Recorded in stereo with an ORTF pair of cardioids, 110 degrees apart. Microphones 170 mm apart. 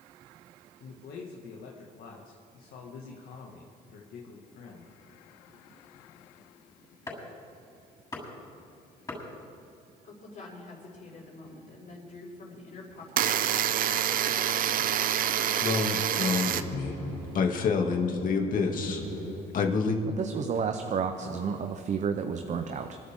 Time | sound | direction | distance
0.8 | a man speaking | 70° left | 2 m
7.1 | chopping | 20° left | 7 m
10.0 | a woman speaking | 50° left | 5.5 m
13.2 | a buzzer | 55° right | 0.7 m
15.6 | a man speaking | 55° left | 2.5 m
20.1 | a man speaking | 45° right | 0.8 m